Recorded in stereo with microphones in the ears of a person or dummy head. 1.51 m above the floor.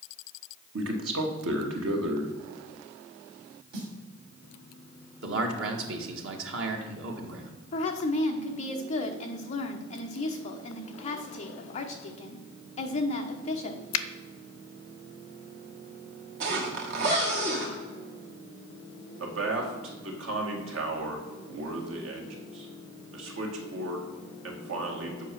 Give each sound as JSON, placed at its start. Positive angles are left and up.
{"t": 0.7, "sound": "a man speaking", "side_deg": -85, "distance_m": 1.7}
{"t": 3.7, "sound": "a snare drum", "side_deg": -50, "distance_m": 2.0}
{"t": 5.2, "sound": "a man speaking", "side_deg": -85, "distance_m": 1.5}
{"t": 7.7, "sound": "a woman speaking", "side_deg": 40, "distance_m": 1.0}
{"t": 13.9, "sound": "a finger snap", "side_deg": 75, "distance_m": 0.5}
{"t": 16.4, "sound": "a zipper", "side_deg": -50, "distance_m": 1.3}
{"t": 19.2, "sound": "a man speaking", "side_deg": -80, "distance_m": 2.0}